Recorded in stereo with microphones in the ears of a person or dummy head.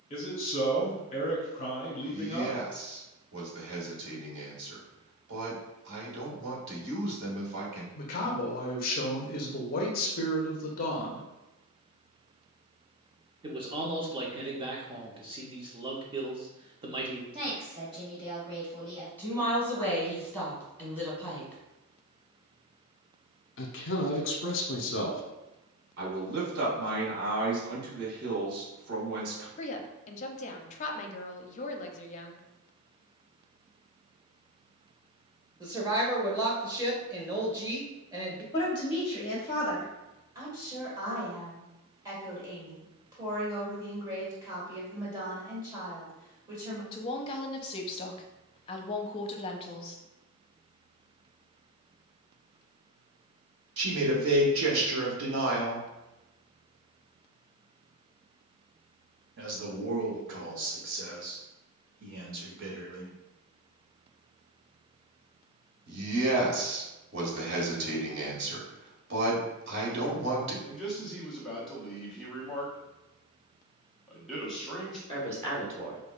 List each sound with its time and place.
0.1 s a man speaking: 40° left (ahead or behind), 1.5 m
2.0 s a man speaking: 60° right (ahead or behind), 1.7 m
7.9 s a man speaking: 45° left (ahead or behind), 0.7 m
13.4 s a man speaking: 25° right (ahead or behind), 0.7 m
17.3 s a woman speaking: 25° right (ahead or behind), 1.6 m
19.2 s a woman speaking: 10° right (ahead or behind), 1.3 m
23.6 s a man speaking: 60° left (ahead or behind), 0.7 m
26.0 s a man speaking: 55° right (ahead or behind), 1.3 m
29.6 s a woman speaking: 40° left (ahead or behind), 0.5 m
35.6 s a woman speaking: 15° right (ahead or behind), 1.0 m
38.5 s a woman speaking: 30° left (ahead or behind), 1.5 m
40.4 s a woman speaking: 20° right (ahead or behind), 1.5 m
46.9 s a woman speaking: 35° left (ahead or behind), 0.6 m
53.8 s a man speaking: 80° right, 1.1 m
59.4 s a man speaking: 70° right (ahead or behind), 1.2 m
65.9 s a man speaking: 60° right (ahead or behind), 1.6 m
70.6 s a man speaking: 5° right (ahead or behind), 1.0 m
75.1 s a woman speaking: 35° right (ahead or behind), 1.5 m